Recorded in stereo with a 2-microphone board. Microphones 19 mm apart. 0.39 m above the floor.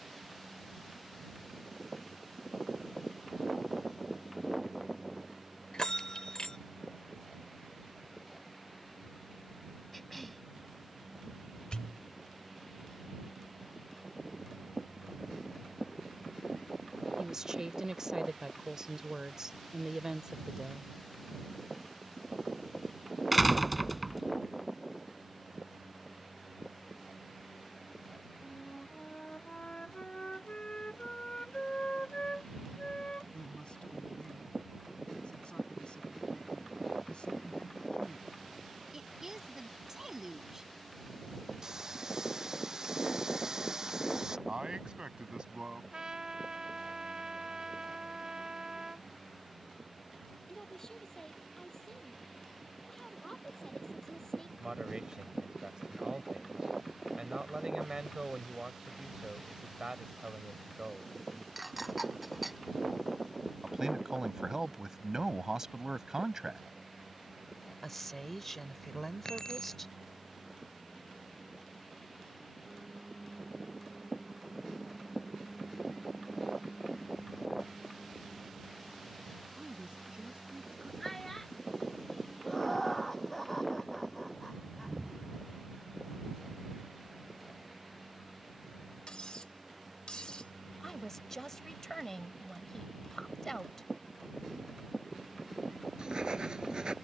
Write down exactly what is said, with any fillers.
He was chafed and excited by Coulson's words and the events of the day. I expected this blow. You will be sure to say, I see. I have often said it since Miss Snape... Moderation is best in all things, and not letting a man go when he wants to do so is as bad as telling him to go. A planet calling for help with no Hospital Earth contract. A sage and a philanthropist? I was just returning when he popped out.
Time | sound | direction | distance
5.7 | a bell | 40° left (ahead or behind) | ?
9.9 | a cough | 10° left (ahead or behind) | ?
11.7 | a pop | 55° left (ahead or behind) | ?
17.2 | a woman speaking | 45° right (ahead or behind) | ?
23.3 | a door slam | 5° right (ahead or behind) | ?
28.4 | a flute | 80° left | ?
33.3 | a man speaking | 65° left (ahead or behind) | ?
38.9 | a woman speaking | 30° right (ahead or behind) | ?
41.6 | hammering | 40° right (ahead or behind) | ?
44.5 | a man speaking | 60° right (ahead or behind) | ?
45.9 | a trumpet | 55° right (ahead or behind) | ?
50.5 | a woman speaking | 30° left (ahead or behind) | ?
54.6 | a man speaking | 50° right (ahead or behind) | ?
61.6 | dishes clattering | 10° right (ahead or behind) | ?
63.6 | a man speaking | 35° right (ahead or behind) | ?
67.8 | a woman speaking | 10° left (ahead or behind) | ?
69.2 | keys jangling | 45° left (ahead or behind) | ?
72.7 | a piano | 5° right (ahead or behind) | ?
79.5 | a woman speaking | 75° right (ahead or behind) | ?
81.0 | a child speaking | 15° left (ahead or behind) | ?
82.4 | laughter | 20° left (ahead or behind) | ?
84.6 | a whoosh | 20° right (ahead or behind) | ?
89.1 | cutlery clinking | 50° left (ahead or behind) | ?
90.8 | a woman speaking | 25° left (ahead or behind) | ?
96.0 | writing | 55° right (ahead or behind) | ?